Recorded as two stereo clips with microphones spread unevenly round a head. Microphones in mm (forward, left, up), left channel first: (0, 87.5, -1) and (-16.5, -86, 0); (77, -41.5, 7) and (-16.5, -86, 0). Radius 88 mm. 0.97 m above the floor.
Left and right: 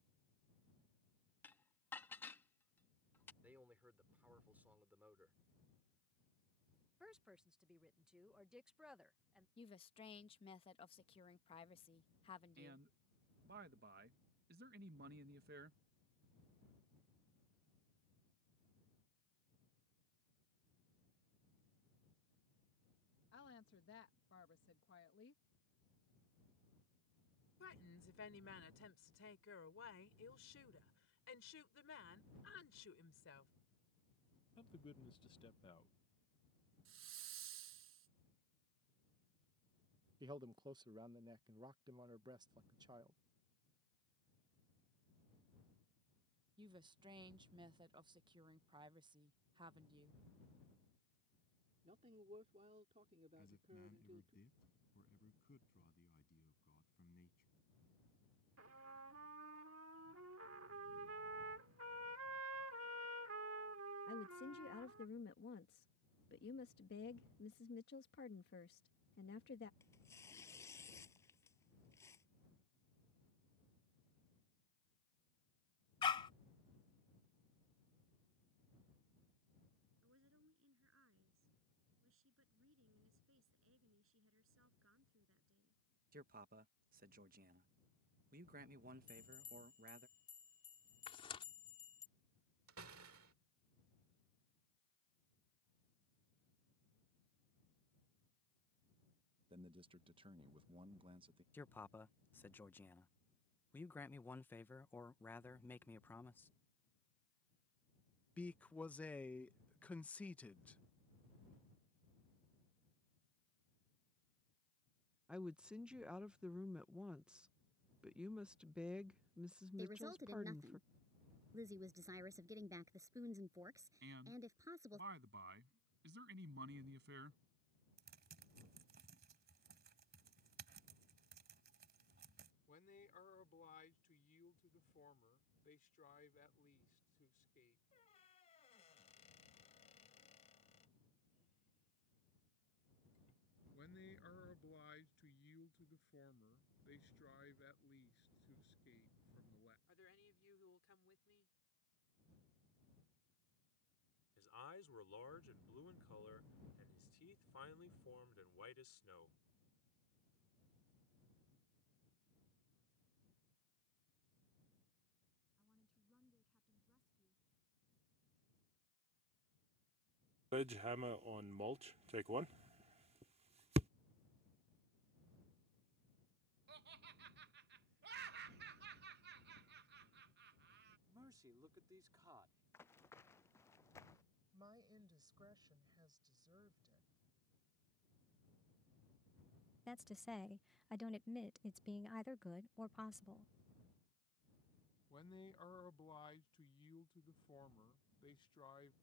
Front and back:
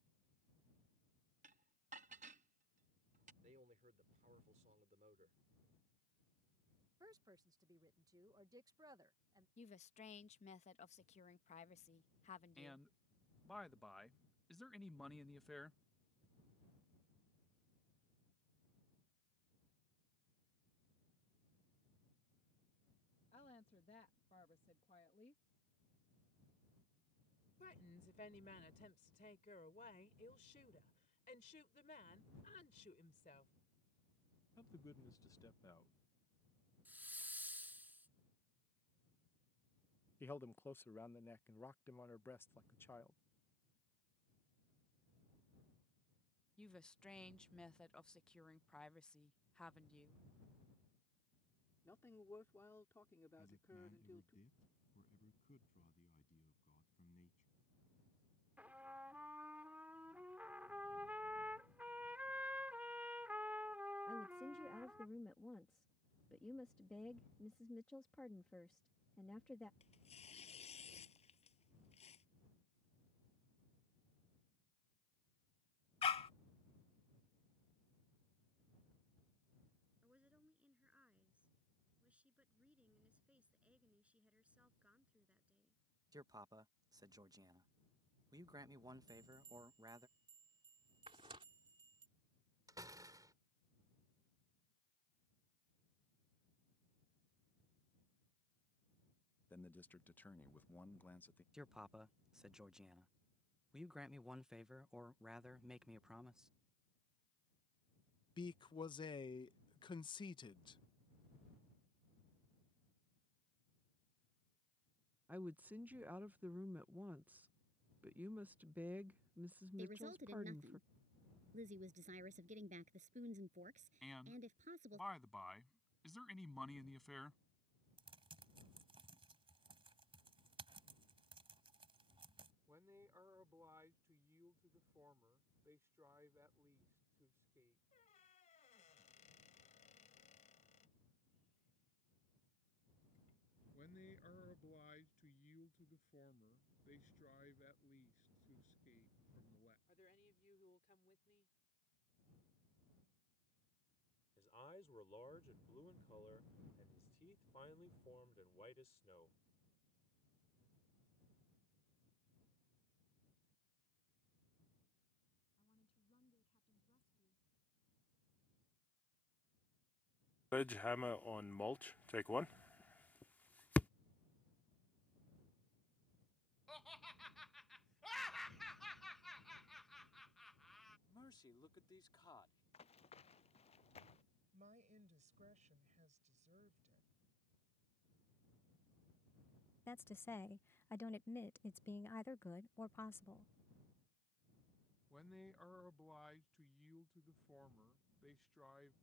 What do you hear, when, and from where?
1.4 s dishes clattering: 165° left
3.4 s a man speaking: 175° right
7.0 s a woman speaking: straight behind
9.6 s a woman speaking: 25° left
12.6 s a man speaking: 65° right
23.3 s a woman speaking: 70° left
27.6 s a woman speaking: 65° left
34.6 s a man speaking: 55° left
36.9 s a hiss: 80° right
40.2 s a man speaking: 40° right
46.6 s a woman speaking: 55° right
51.9 s a man speaking: 40° right
53.4 s a man speaking: 40° left
58.6 s a trumpet: 80° right
64.1 s a woman speaking: 110° left
69.8 s tearing paper: 10° left
76.0 s a dog barking: 25° left
80.0 s a woman speaking: 75° right
86.1 s a man speaking: 115° right
89.1 s a bell: 155° left
91.1 s tearing paper: 145° left
92.7 s a door slam: 100° right
99.5 s a man speaking: 45° right
101.5 s a man speaking: 140° left
108.4 s a man speaking: 5° left
115.3 s a woman speaking: 170° right
119.8 s a woman speaking: 170° right
124.0 s a man speaking: 60° right
128.0 s typing on a keyboard: 125° right
132.7 s a man speaking: 130° left
137.9 s a squeak: 25° left
143.7 s a man speaking: 50° left
149.9 s a woman speaking: 65° left
154.4 s a man speaking: 85° left
165.6 s a woman speaking: 5° right
170.5 s hammering: 45° right
176.7 s laughter: 65° right
181.1 s a man speaking: 25° right
182.7 s running footsteps: 5° left; by 184.2 s 10° left
184.5 s a woman speaking: 165° right
189.9 s a woman speaking: 10° right
195.1 s a man speaking: 120° left